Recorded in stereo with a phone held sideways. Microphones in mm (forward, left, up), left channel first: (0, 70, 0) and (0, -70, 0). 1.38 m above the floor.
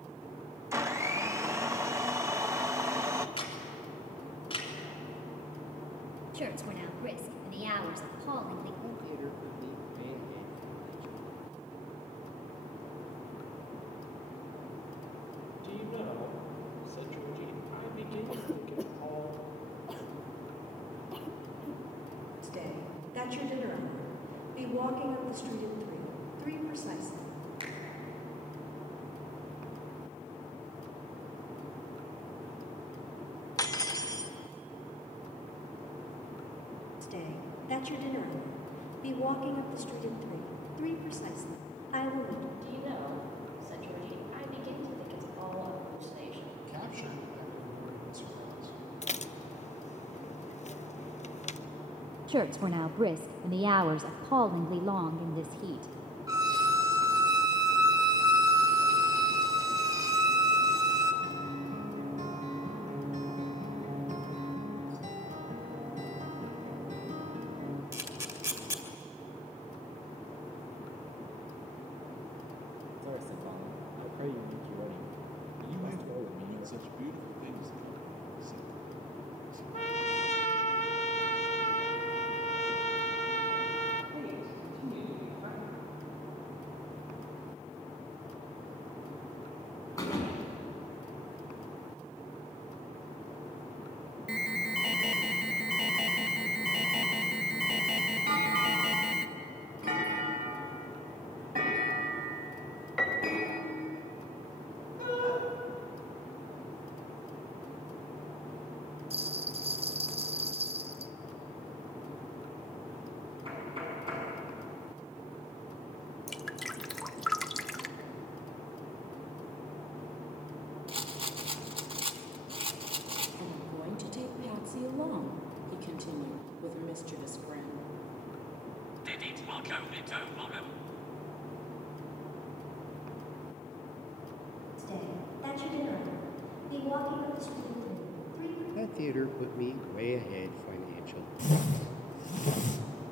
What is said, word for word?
Shirts were now brisk, and the hours appallingly theater could be pancake. Do you know, said Georgie, I begin to think it's all today. That's your dinner hour. Be walking up the street at three. Three precisely. That's your dinner hour. Be walking up the street at three. Three precisely. I will wait. Do you know, said Georgie, I begin to think it's all a hallucination. Captured. I would be surprised. Shirts were now brisk, and the hours appallingly long in this heat. Mischievous grin. Did it not go into model? Stay. That's your dinner. Be walking up the street at three. That theater put me way ahead financially.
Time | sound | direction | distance
0.7 | a blender | 20° right (ahead or behind) | 1.1 m
3.4 | a camera shutter | 40° left (ahead or behind) | 3.5 m
6.3 | a woman speaking | 80° right | 2.5 m
8.8 | a man speaking | 40° right (ahead or behind) | 2.0 m
15.6 | a woman speaking | 50° left (ahead or behind) | 4 m
18.3 | a cough | 5° right (ahead or behind) | 1.1 m
22.4 | a woman speaking | 75° right (ahead or behind) | 5.5 m
27.6 | a finger snap | 40° right (ahead or behind) | 5.5 m
33.6 | cutlery clinking | 25° left (ahead or behind) | 1.3 m
37.0 | a woman speaking | 70° left (ahead or behind) | 3.5 m
42.5 | a woman speaking | 60° right (ahead or behind) | 6 m
46.7 | a man speaking | 80° right | 5 m
49.0 | dishes clattering | 55° left (ahead or behind) | 0.6 m
52.3 | a woman speaking | 35° right (ahead or behind) | 0.6 m
56.3 | a violin | 25° right (ahead or behind) | 2.0 m
61.2 | a guitar | 60° right (ahead or behind) | 1.9 m
67.9 | a camera shutter | 25° right (ahead or behind) | 2.5 m
73.0 | a man speaking | 50° right (ahead or behind) | 1.3 m
75.7 | a man speaking | 70° right (ahead or behind) | 1.3 m
79.7 | a trumpet | 55° left (ahead or behind) | 1.1 m
84.1 | a man speaking | 45° right (ahead or behind) | 3 m
90.0 | a thud | 25° left (ahead or behind) | 5.5 m
94.3 | an alarm | 5° right (ahead or behind) | 1.3 m
98.3 | a clunk | 80° right | 8 m
103.0 | a piano | 5° left (ahead or behind) | 4.5 m
105.0 | a shout | 85° right | 9 m
109.1 | a bell | 45° right (ahead or behind) | 0.5 m
113.5 | knocking | 40° right (ahead or behind) | 7.5 m
116.3 | dripping | centre (ahead or behind) | 1.0 m
120.9 | a rattle | 40° right (ahead or behind) | 1.1 m
123.4 | a woman speaking | 80° right | 3 m
129.1 | whispering | 5° right (ahead or behind) | 2 m
134.8 | a woman speaking | 20° left (ahead or behind) | 8.5 m
138.8 | a man speaking | 80° left | 1.2 m
141.4 | a whoosh | 65° left (ahead or behind) | 1.4 m